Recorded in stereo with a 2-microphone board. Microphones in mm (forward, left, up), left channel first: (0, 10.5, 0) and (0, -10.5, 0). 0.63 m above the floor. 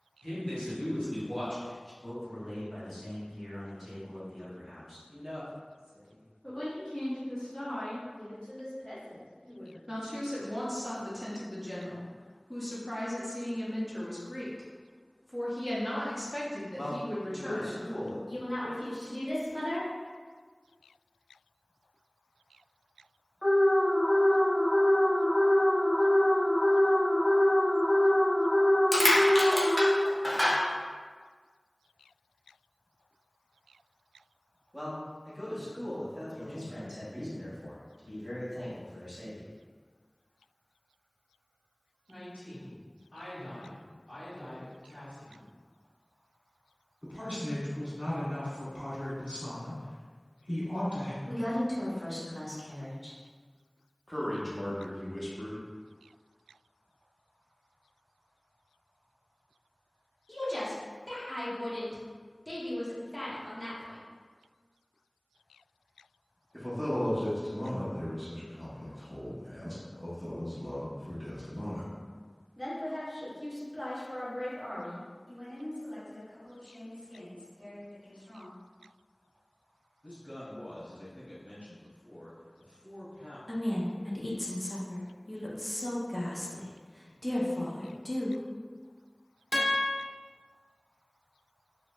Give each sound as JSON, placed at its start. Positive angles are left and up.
{"t": 0.2, "sound": "a man speaking", "side_deg": 55, "distance_m": 1.4}
{"t": 2.0, "sound": "a man speaking", "side_deg": 0, "distance_m": 1.4}
{"t": 5.1, "sound": "a woman speaking", "side_deg": -25, "distance_m": 0.8}
{"t": 6.4, "sound": "a woman speaking", "side_deg": 25, "distance_m": 1.1}
{"t": 8.2, "sound": "a woman speaking", "side_deg": 55, "distance_m": 1.9}
{"t": 9.9, "sound": "a woman speaking", "side_deg": -20, "distance_m": 0.6}
{"t": 16.8, "sound": "a man speaking", "side_deg": -20, "distance_m": 1.1}
{"t": 18.3, "sound": "a woman speaking", "side_deg": -10, "distance_m": 1.6}
{"t": 23.4, "sound": "an alarm", "side_deg": 0, "distance_m": 1.0}
{"t": 28.9, "sound": "crushing", "side_deg": 10, "distance_m": 0.8}
{"t": 34.7, "sound": "a man speaking", "side_deg": 15, "distance_m": 1.0}
{"t": 36.3, "sound": "a man speaking", "side_deg": -35, "distance_m": 1.5}
{"t": 42.1, "sound": "a woman speaking", "side_deg": 55, "distance_m": 2.0}
{"t": 47.0, "sound": "a man speaking", "side_deg": -50, "distance_m": 1.2}
{"t": 51.3, "sound": "a woman speaking", "side_deg": -30, "distance_m": 0.9}
{"t": 54.1, "sound": "a man speaking", "side_deg": -10, "distance_m": 0.8}
{"t": 60.3, "sound": "a woman speaking", "side_deg": 30, "distance_m": 1.0}
{"t": 66.5, "sound": "a man speaking", "side_deg": -10, "distance_m": 0.7}
{"t": 72.6, "sound": "a woman speaking", "side_deg": 0, "distance_m": 1.1}
{"t": 75.3, "sound": "a woman speaking", "side_deg": 70, "distance_m": 1.9}
{"t": 80.0, "sound": "a man speaking", "side_deg": -50, "distance_m": 1.1}
{"t": 83.5, "sound": "a woman speaking", "side_deg": 20, "distance_m": 0.5}
{"t": 89.5, "sound": "a guitar", "side_deg": -15, "distance_m": 0.7}